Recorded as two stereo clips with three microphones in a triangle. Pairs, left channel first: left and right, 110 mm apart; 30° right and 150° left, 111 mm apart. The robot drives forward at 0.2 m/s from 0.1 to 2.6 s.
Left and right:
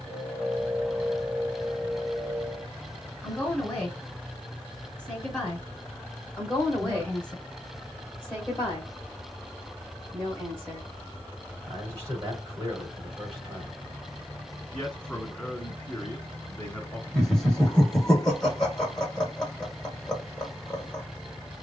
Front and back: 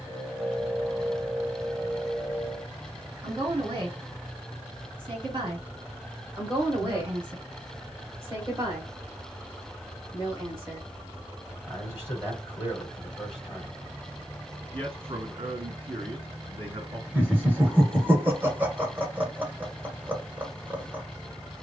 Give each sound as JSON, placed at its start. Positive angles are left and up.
{"t": 3.2, "sound": "a woman speaking", "azimuth_deg": 175, "distance_m": 2.0}
{"t": 6.4, "sound": "a woman speaking", "azimuth_deg": 140, "distance_m": 1.2}
{"t": 11.7, "sound": "a man speaking", "azimuth_deg": -140, "distance_m": 1.6}
{"t": 14.7, "sound": "a man speaking", "azimuth_deg": 175, "distance_m": 1.9}
{"t": 17.1, "sound": "laughter", "azimuth_deg": 155, "distance_m": 1.0}